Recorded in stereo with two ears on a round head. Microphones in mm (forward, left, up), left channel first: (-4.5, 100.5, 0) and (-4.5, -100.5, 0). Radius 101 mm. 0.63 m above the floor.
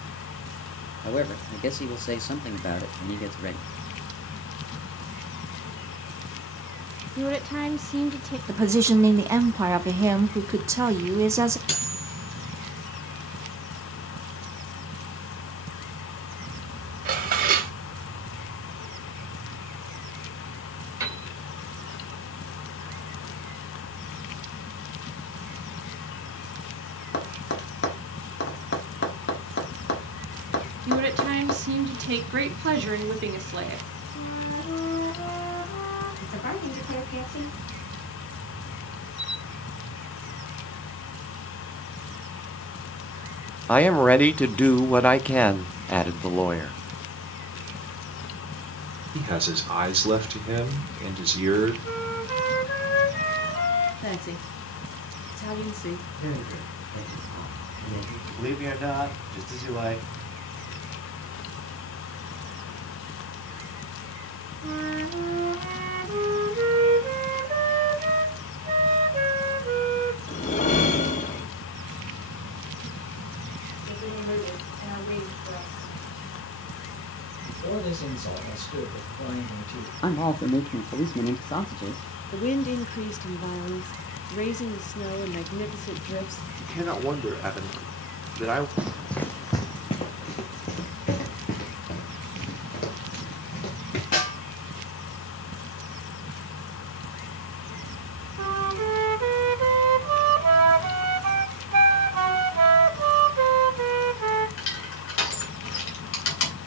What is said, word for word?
However, I guess he will say something about it when he gets ready. He would at times seem to take the position in the empire of him who could tell you is as He would at times seem to take great pleasure in whipping a slave. I am ready to do what I can, added the lawyer. He has his eyes left to him and his ears. Fancy. Italian Sea. Very good. Thank you. Thank you. Believe me or not, just as you like. Before this insult, I stood with grinding teeth. I'm all for making a policeman into sausages. The wind increased in violence, raising the snow in magnificent drifts. You cannot wonder, Evan, that I...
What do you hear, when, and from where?
1.0 s a man speaking: 35° left (ahead or behind), 0.6 m
7.2 s a woman speaking: centre (ahead or behind), 0.5 m
8.5 s a woman speaking: 15° right (ahead or behind), 0.7 m
11.7 s cutlery clinking: 30° left (ahead or behind), 3 m
17.1 s dishes clattering: 40° right (ahead or behind), 1.2 m
21.0 s a piano: 15° right (ahead or behind), 3 m
27.1 s tapping: 50° left (ahead or behind), 1.7 m
30.9 s a woman speaking: 50° right (ahead or behind), 1.8 m
34.1 s a flute: 40° left (ahead or behind), 4 m
36.2 s a woman speaking: 45° left (ahead or behind), 4 m
39.2 s a camera shutter: 55° left (ahead or behind), 4.5 m
43.7 s a man speaking: 5° left (ahead or behind), 0.6 m
49.1 s a man speaking: 25° right (ahead or behind), 1.6 m
51.8 s a flute: 55° left (ahead or behind), 4.5 m
54.0 s a woman speaking: 45° left (ahead or behind), 1.1 m
56.2 s a man speaking: 70° left (ahead or behind), 3 m
58.3 s a man speaking: centre (ahead or behind), 3.5 m
64.6 s a flute: 35° right (ahead or behind), 2.5 m
70.3 s a whoosh: 35° left (ahead or behind), 0.6 m
73.8 s a woman speaking: 55° left (ahead or behind), 4.5 m
77.5 s a man speaking: 55° left (ahead or behind), 2.5 m
80.0 s a man speaking: 20° left (ahead or behind), 0.7 m
82.3 s a woman speaking: 35° left (ahead or behind), 0.7 m
86.6 s a man speaking: centre (ahead or behind), 1.7 m
88.8 s running footsteps: 10° right (ahead or behind), 0.9 m; by 94.0 s 45° left (ahead or behind), 4.5 m
94.1 s a snare drum: 40° left (ahead or behind), 5 m
98.4 s a flute: 80° right, 1.0 m
104.6 s crushing: 65° left (ahead or behind), 3.5 m